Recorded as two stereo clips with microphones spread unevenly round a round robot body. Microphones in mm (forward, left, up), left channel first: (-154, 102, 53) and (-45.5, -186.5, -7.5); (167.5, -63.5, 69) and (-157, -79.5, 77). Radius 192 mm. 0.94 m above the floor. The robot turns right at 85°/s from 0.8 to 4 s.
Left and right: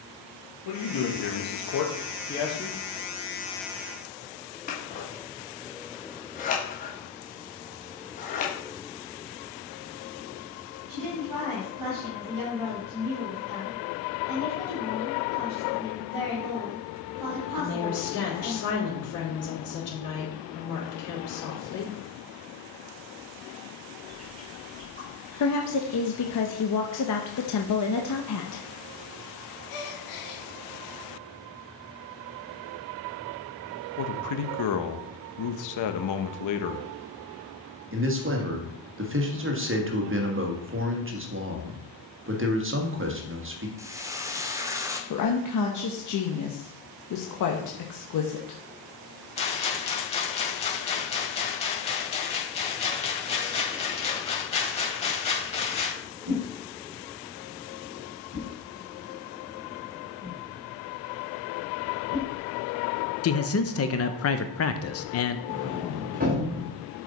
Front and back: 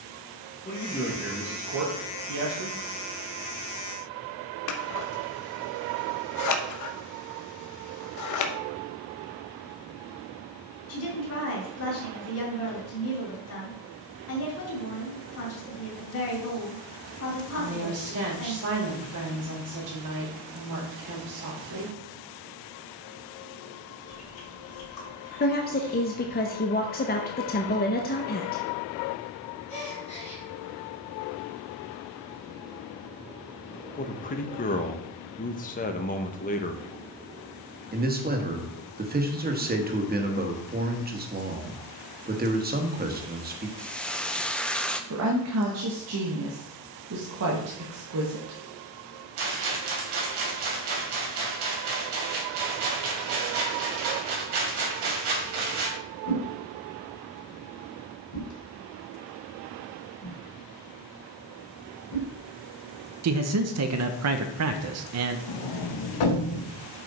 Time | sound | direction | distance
0.7 | a man speaking | 65° left | 1.4 m
4.7 | scissors | 35° left | 0.8 m
10.9 | a woman speaking | 40° right | 2.5 m
17.6 | a woman speaking | 145° left | 4.5 m
24.1 | chewing | straight ahead | 3 m
25.4 | a woman speaking | 65° left | 0.6 m
29.7 | a gasp | 75° left | 2.5 m
34.0 | a man speaking | 65° left | 0.6 m
37.9 | a man speaking | 115° right | 1.5 m
43.8 | frying | 75° right | 0.8 m
45.1 | a woman speaking | 145° left | 1.2 m
49.4 | a rattle | straight behind | 3 m
56.3 | a whoosh | 30° right | 3.5 m
63.2 | a man speaking | 155° left | 0.7 m
65.5 | a sliding door | 5° right | 1.1 m